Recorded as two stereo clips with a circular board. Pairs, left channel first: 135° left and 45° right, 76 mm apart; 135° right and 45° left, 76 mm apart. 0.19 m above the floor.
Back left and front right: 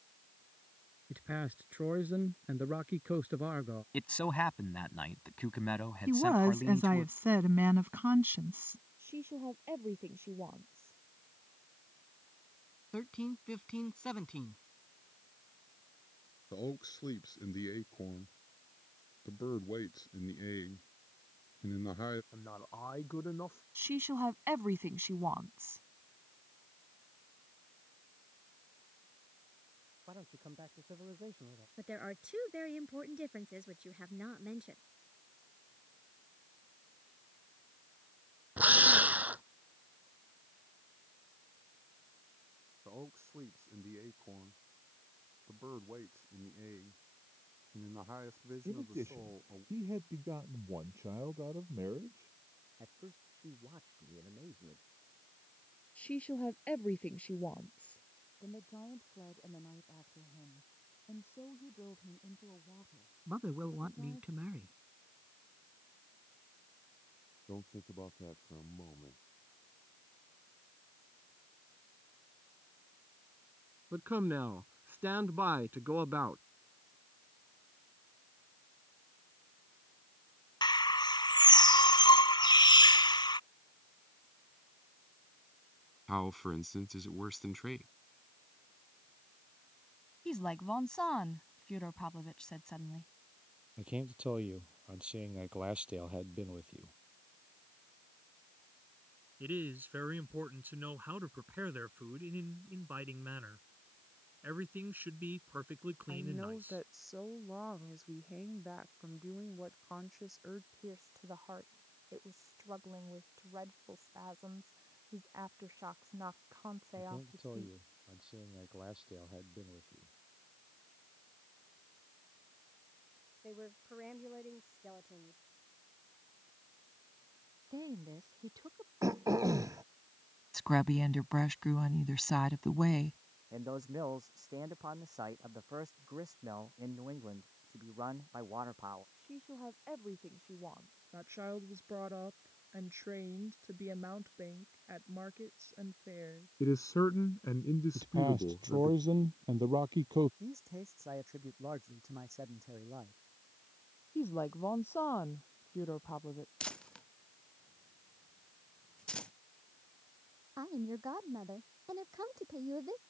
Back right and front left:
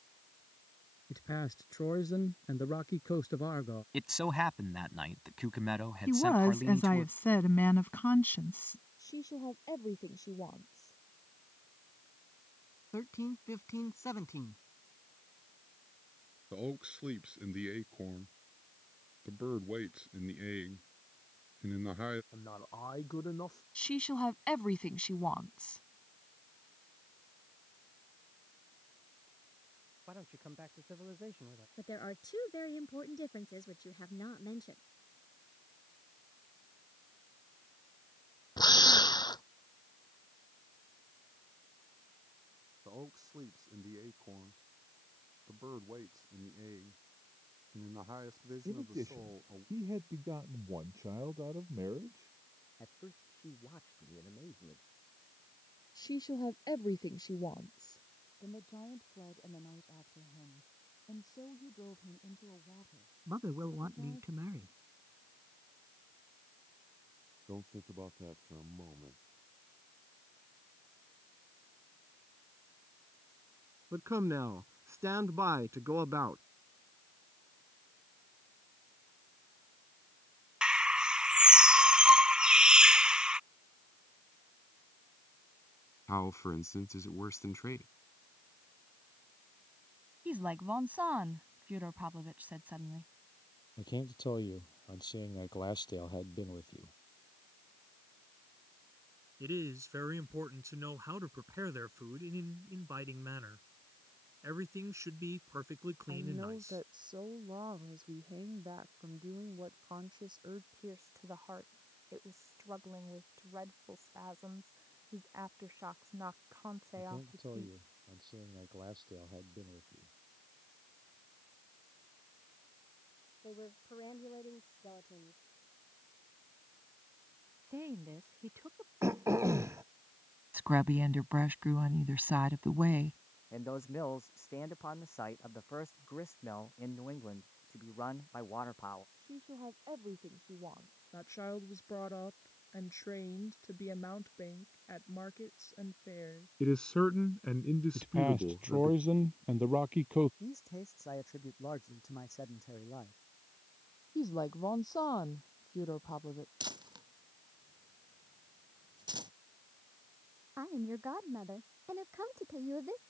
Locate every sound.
1.1 s a man speaking: 110° right
3.9 s a man speaking: 110° left
6.1 s a woman speaking: 90° right
9.0 s a woman speaking: 100° right
12.9 s a man speaking: 150° right
16.5 s a man speaking: 120° left
22.3 s a man speaking: 170° right
23.8 s a woman speaking: 70° right
30.1 s a man speaking: 25° right
31.8 s a woman speaking: 120° right
38.6 s a drill: 115° right
42.9 s a man speaking: 10° left
48.6 s a man speaking: 5° left
52.8 s a man speaking: 85° right
56.0 s a woman speaking: 155° right
58.4 s a woman speaking: 165° right
63.3 s a man speaking: 20° left
67.5 s a man speaking: 95° left
73.9 s a man speaking: 10° left
80.6 s a bird: 125° left
86.1 s a man speaking: 135° right
90.2 s a woman speaking: 70° left
93.8 s a man speaking: 120° right
99.4 s a man speaking: 15° left
106.1 s a woman speaking: 45° left
110.7 s a woman speaking: straight ahead
117.0 s a man speaking: 35° left
123.4 s a woman speaking: 130° right
127.6 s a woman speaking: 10° right
129.0 s throat clearing: 5° right
130.5 s a woman speaking: 55° left
133.5 s a man speaking: 80° right
139.2 s a woman speaking: 35° left
141.1 s a woman speaking: 95° right
146.6 s a man speaking: 150° left
147.9 s a man speaking: 30° right
150.4 s a man speaking: 95° right
154.2 s a woman speaking: 165° right
156.6 s crumpling: 60° left
160.6 s a woman speaking: 10° right